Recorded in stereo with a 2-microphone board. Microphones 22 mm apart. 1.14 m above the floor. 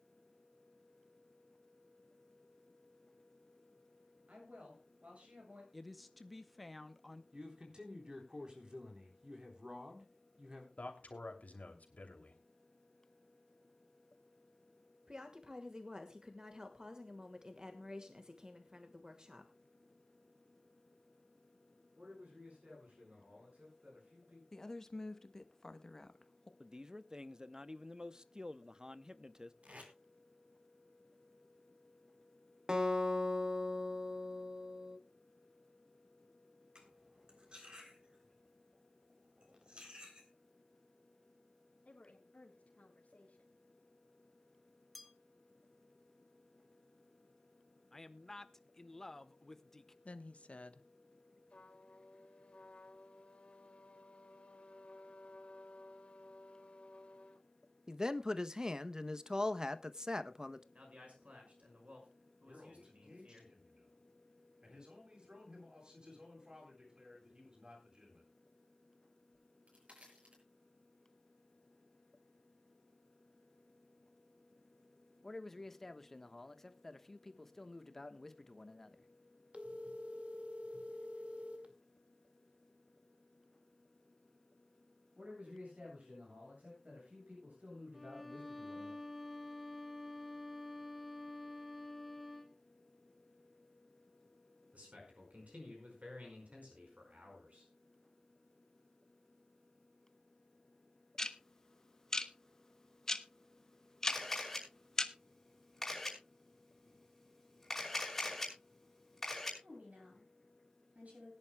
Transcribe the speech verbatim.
I will, while she avoids... It is to be found on... You have continued your course of villainy. You have robbed, you have... Doc tore up his notes bitterly. Preoccupied as he was, he could not help pausing a moment in admiration as he came in front of the workshop. Order was reestablished in the hall, except that a few people... The others moved a bit farther out. But these were things that not even the most skilled of the Han hypnotists... They were in earnest conversation. I am not in love with Deke. Then he said... He then put his hand in his tall hat that sat upon the... T now the eyes clashed, and the wolf, who was used to being feared... him, you know, and has only thrown him off since his own father declared that he was not legitimate. Order was reestablished in the hall, except that a few people still moved about and whispered to one another. Order was reestablished in the hall, except that a few people still moved about and whispered to one another. The spectacle continued with varying intensity for hours.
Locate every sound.
4.3 s a woman speaking: 75° right (ahead or behind), 7.5 m; by 5.6 s 60° right (ahead or behind), 7 m
5.7 s a woman speaking: 5° left (ahead or behind), 0.6 m
7.3 s a man speaking: 35° right (ahead or behind), 3.5 m
10.8 s a man speaking: 80° left, 3 m
15.1 s a woman speaking: 25° right (ahead or behind), 1.3 m
22.0 s a man speaking: 75° right (ahead or behind), 10 m
24.5 s a woman speaking: 20° left (ahead or behind), 1.0 m
26.6 s a man speaking: 25° right (ahead or behind), 0.6 m
29.6 s tape being pulled: 60° right (ahead or behind), 3 m
32.7 s a guitar: 35° right (ahead or behind), 1.1 m
36.8 s cutlery clinking: 40° right (ahead or behind), 3.5 m
41.9 s a woman speaking: 80° left, 3.5 m
45.0 s a bell: 5° left (ahead or behind), 1.1 m
47.9 s a man speaking: 15° left (ahead or behind), 1.0 m
50.0 s a woman speaking: 65° left (ahead or behind), 1.0 m
51.5 s a trumpet: 60° left (ahead or behind), 2.5 m
57.9 s a man speaking: 25° right (ahead or behind), 0.8 m
60.7 s a man speaking: 65° right (ahead or behind), 5.5 m
62.5 s a man speaking: 35° right (ahead or behind), 8 m
69.3 s a crack: 60° right (ahead or behind), 6.5 m
75.2 s a man speaking: 15° left (ahead or behind), 1.2 m
79.5 s a phone ringing: 60° right (ahead or behind), 2 m
85.2 s a man speaking: 85° right, 8 m
87.9 s a violin: centre (ahead or behind), 1.8 m
94.7 s a man speaking: 70° right (ahead or behind), 5 m
101.2 s ticking: 25° left (ahead or behind), 1.0 m
104.1 s a camera shutter: 10° left (ahead or behind), 5.5 m
109.6 s a woman speaking: 80° right, 8.5 m